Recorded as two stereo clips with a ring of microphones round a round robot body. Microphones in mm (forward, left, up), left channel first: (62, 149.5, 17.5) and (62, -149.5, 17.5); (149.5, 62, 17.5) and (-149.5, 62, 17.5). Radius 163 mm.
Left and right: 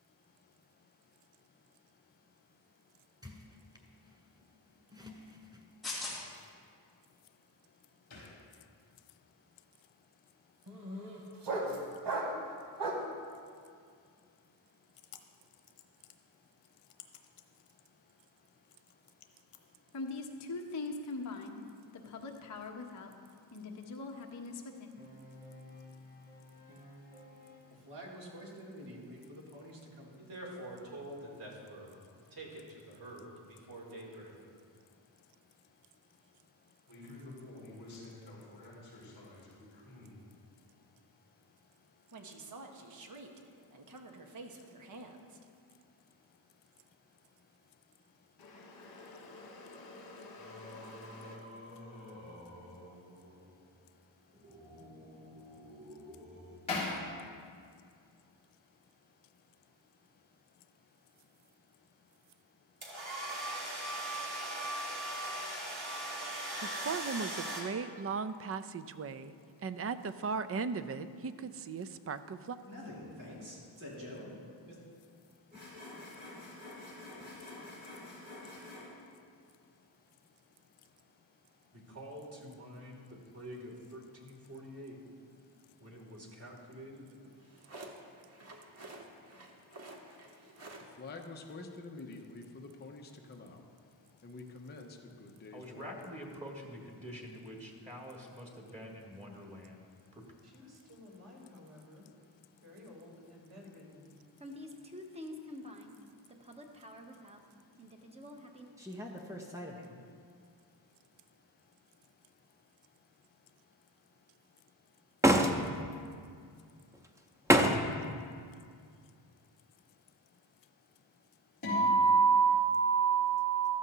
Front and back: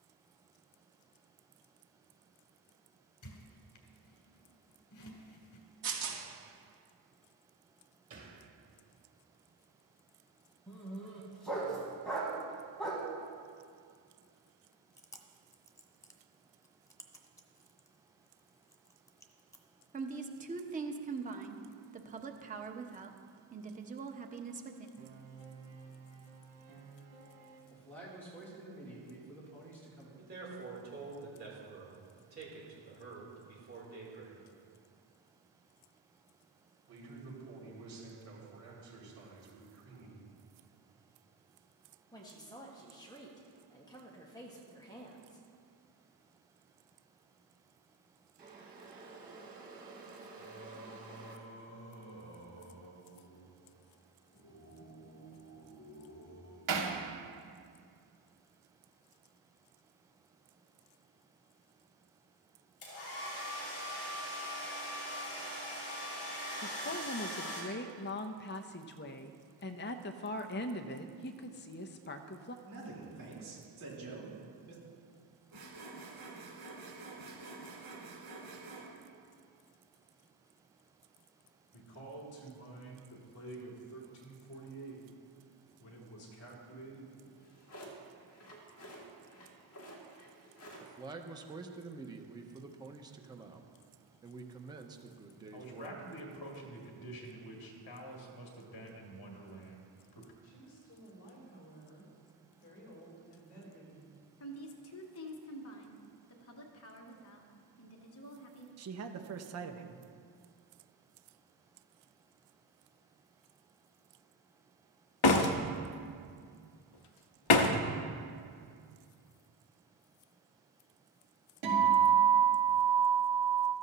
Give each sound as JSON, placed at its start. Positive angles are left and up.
{"t": 3.2, "sound": "a squeak", "azimuth_deg": -15, "distance_m": 1.4}
{"t": 5.8, "sound": "tearing paper", "azimuth_deg": 180, "distance_m": 2.5}
{"t": 8.1, "sound": "a thud", "azimuth_deg": 135, "distance_m": 4.5}
{"t": 10.7, "sound": "a dog barking", "azimuth_deg": -90, "distance_m": 1.6}
{"t": 15.0, "sound": "chewing", "azimuth_deg": 80, "distance_m": 1.0}
{"t": 19.9, "sound": "a woman speaking", "azimuth_deg": 120, "distance_m": 1.1}
{"t": 25.0, "sound": "a piano", "azimuth_deg": -155, "distance_m": 2.0}
{"t": 27.7, "sound": "a man speaking", "azimuth_deg": -85, "distance_m": 2.5}
{"t": 30.2, "sound": "a man speaking", "azimuth_deg": -115, "distance_m": 3.0}
{"t": 36.9, "sound": "a man speaking", "azimuth_deg": 150, "distance_m": 5.0}
{"t": 42.1, "sound": "a woman speaking", "azimuth_deg": -75, "distance_m": 1.2}
{"t": 48.4, "sound": "boiling", "azimuth_deg": 115, "distance_m": 2.5}
{"t": 50.4, "sound": "singing", "azimuth_deg": -45, "distance_m": 3.0}
{"t": 56.7, "sound": "hammering", "azimuth_deg": 160, "distance_m": 1.9}
{"t": 62.8, "sound": "a hair dryer", "azimuth_deg": -50, "distance_m": 3.0}
{"t": 66.6, "sound": "a woman speaking", "azimuth_deg": -50, "distance_m": 0.5}
{"t": 72.7, "sound": "a man speaking", "azimuth_deg": -135, "distance_m": 3.5}
{"t": 75.5, "sound": "sawing", "azimuth_deg": -165, "distance_m": 3.5}
{"t": 81.7, "sound": "a man speaking", "azimuth_deg": -50, "distance_m": 2.5}
{"t": 87.2, "sound": "a drawer", "azimuth_deg": -50, "distance_m": 1.4}
{"t": 90.8, "sound": "a man speaking", "azimuth_deg": 115, "distance_m": 0.9}
{"t": 95.5, "sound": "a man speaking", "azimuth_deg": -20, "distance_m": 1.7}
{"t": 100.4, "sound": "a woman speaking", "azimuth_deg": -55, "distance_m": 3.5}
{"t": 104.4, "sound": "a woman speaking", "azimuth_deg": -25, "distance_m": 1.1}
{"t": 108.8, "sound": "a man speaking", "azimuth_deg": -170, "distance_m": 0.9}
{"t": 115.2, "sound": "a door slam", "azimuth_deg": -10, "distance_m": 0.8}
{"t": 121.6, "sound": "a guitar", "azimuth_deg": 155, "distance_m": 4.5}